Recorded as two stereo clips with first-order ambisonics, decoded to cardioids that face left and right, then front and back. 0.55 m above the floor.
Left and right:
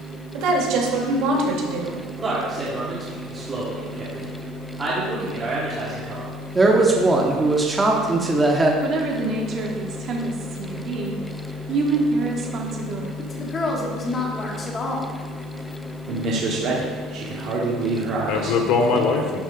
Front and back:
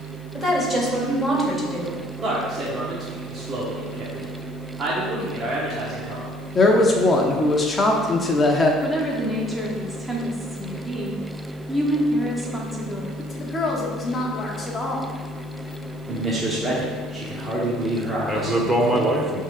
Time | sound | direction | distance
0.3 | a woman speaking | 105° right | 2 m
2.2 | a man speaking | 140° right | 1.3 m
6.5 | a man speaking | 35° right | 0.7 m
8.8 | a woman speaking | 95° right | 0.8 m
13.2 | a woman speaking | 50° left | 1.0 m
16.1 | a man speaking | 105° right | 1.0 m
18.3 | a man speaking | 100° left | 1.1 m